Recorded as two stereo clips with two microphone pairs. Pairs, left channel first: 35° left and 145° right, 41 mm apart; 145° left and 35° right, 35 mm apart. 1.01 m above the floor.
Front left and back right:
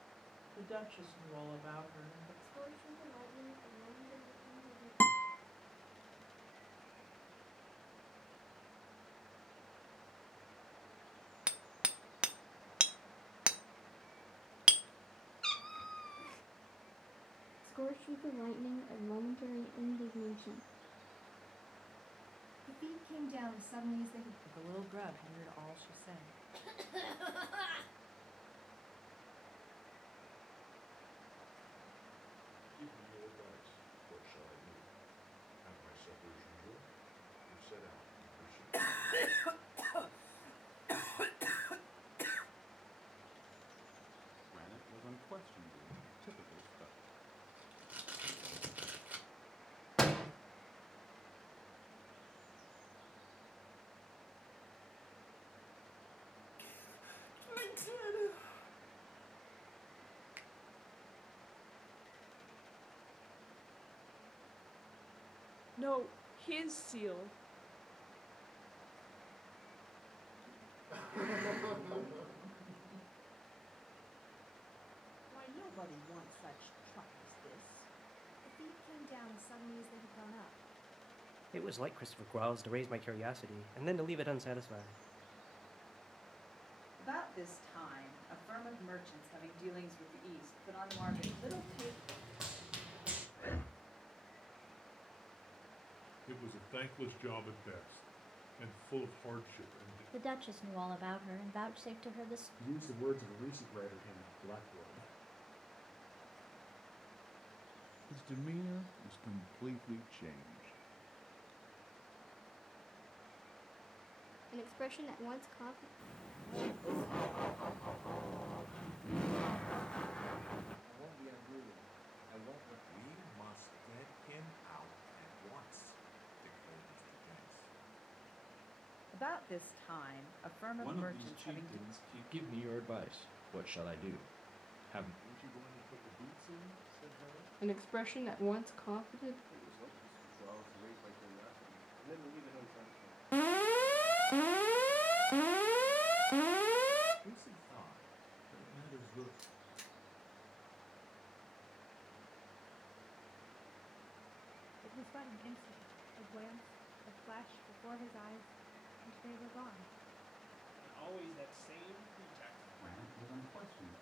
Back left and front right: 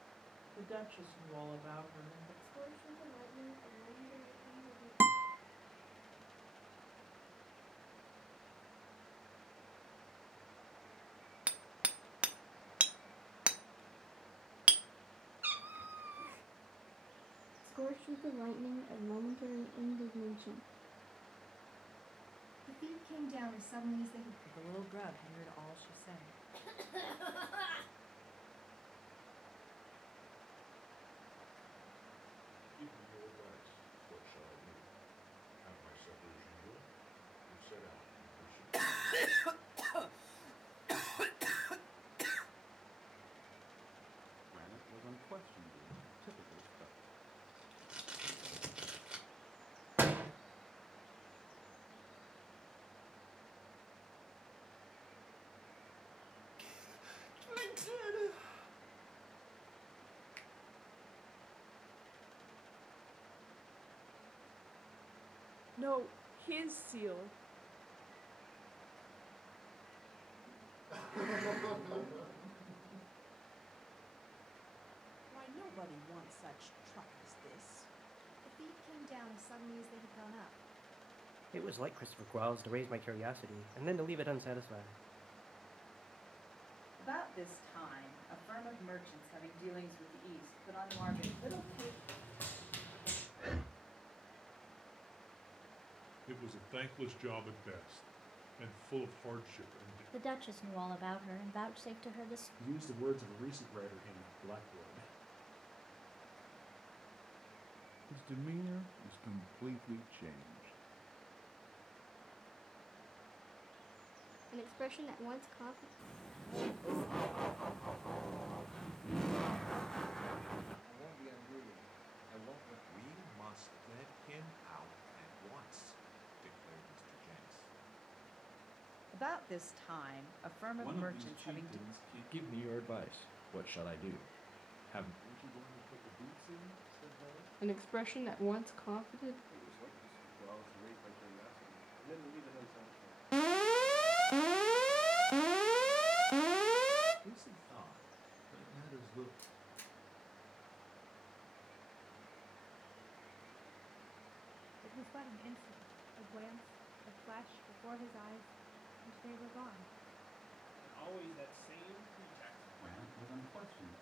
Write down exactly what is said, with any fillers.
The Duchess knew all about her. Scorched with the lightning of momentary indignation. The thief came down as suddenly as they could. The little grub heard all she said. Give me your advice. What shall I do? Have my supper eaten good, or set out and pursue? Granite was unquestionably typical stuff. No, his seal. Why, nobody wants such truck as this. The thief came down as suddenly as they had gone up. It was like Christopher Quarles to raise my curiosity, and then to leave it unsatisfied. About this time, a firm of merchants having dealings with the East put on market little paper. It was a thankless job at best, and full of hardship. And the Duchess knew all about her, and vouchsafed to her this. To use the words of a recent writer in Blackwood. His demeanor was completely changed. An expression at once confident. I won't be unruly. I won't. We must let him out at once. About this time, a firm of One merchants of these chieftains having to... Give me your advice. What shall I do? Have you going to put the boots in? An expression at once confident. Recent thought that matters little. It was but an instant, a glance, a flash before his eyes, and they were gone. And always that same pretext. Grant was unquestioned.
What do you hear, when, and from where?
0.6 s a woman speaking: 80° right, 2.0 m
2.4 s a woman speaking: 140° left, 2.5 m
5.0 s a guitar: 10° right, 0.6 m
11.5 s hammering: 85° right, 0.7 m
15.4 s a cat meowing: 45° right, 0.8 m
17.6 s a woman speaking: 5° right, 0.8 m
22.7 s a woman speaking: 95° right, 2.0 m
24.4 s a woman speaking: 170° left, 0.9 m
26.5 s a cough: 145° left, 1.3 m
32.8 s a man speaking: 100° left, 2.5 m
38.7 s a cough: 60° left, 0.8 m
44.5 s a man speaking: 45° right, 0.8 m
45.9 s tape being pulled: 100° right, 1.6 m
50.0 s a door slam: 50° right, 1.5 m
56.6 s a sneeze: 25° left, 0.9 m
60.4 s a finger snap: straight behind, 0.7 m
65.8 s a woman speaking: 50° right, 0.6 m
70.5 s laughter: 115° right, 1.2 m
75.3 s a woman speaking: 50° left, 0.9 m
78.5 s a woman speaking: 30° left, 0.9 m
81.5 s a man speaking: 70° right, 0.6 m
87.0 s a woman speaking: 110° left, 3 m
90.9 s running footsteps: 105° left, 2.5 m; by 93.3 s 160° left, 2 m
93.4 s breathing: 40° left, 0.6 m
96.3 s a man speaking: 30° left, 1.0 m
100.1 s a woman speaking: 165° right, 0.7 m
102.6 s a man speaking: 40° left, 1.1 m
108.1 s a man speaking: 50° right, 0.5 m
114.5 s a woman speaking: 35° right, 0.5 m
116.0 s laughter: 80° left, 0.6 m
120.9 s a man speaking: 155° right, 1.3 m
122.9 s a man speaking: 25° left, 1.1 m
129.1 s a woman speaking: 25° left, 0.5 m
130.8 s a man speaking: 85° right, 2 m
132.3 s a man speaking: 160° left, 0.9 m
135.2 s a man speaking: 85° right, 1.6 m
137.6 s a woman speaking: 95° left, 0.8 m
139.5 s a man speaking: 130° right, 1.2 m
143.3 s an alarm: 75° left, 0.8 m
147.2 s a man speaking: 30° left, 1.1 m
149.4 s a camera shutter: 140° left, 1.5 m
154.8 s a woman speaking: 15° right, 0.5 m
160.8 s a man speaking: 110° left, 2.0 m
162.8 s a man speaking: 65° left, 2 m